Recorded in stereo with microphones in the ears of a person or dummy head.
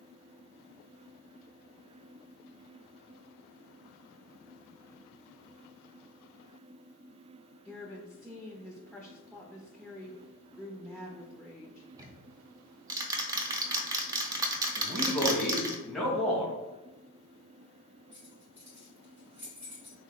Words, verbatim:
Garabin, seeing his precious plot miscarried, grew mad with rage. We believe no more.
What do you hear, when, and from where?
7.7 s a woman speaking: 5° right (ahead or behind), 0.5 m
11.9 s ticking: 20° right (ahead or behind), 0.6 m
14.8 s a man speaking: 5° left (ahead or behind), 0.9 m
18.1 s keys jangling: 5° right (ahead or behind), 1.8 m